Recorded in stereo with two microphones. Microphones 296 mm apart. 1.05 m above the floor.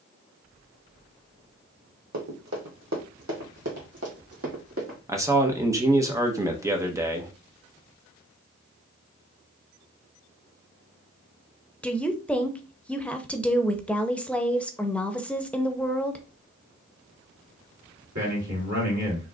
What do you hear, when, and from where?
2.1 s running footsteps: 65° right (ahead or behind), 2.5 m; by 5.0 s 45° right (ahead or behind), 2.5 m
5.1 s a man speaking: 10° right (ahead or behind), 0.9 m
11.8 s a woman speaking: 5° left (ahead or behind), 0.6 m
18.1 s a man speaking: 65° right (ahead or behind), 2.5 m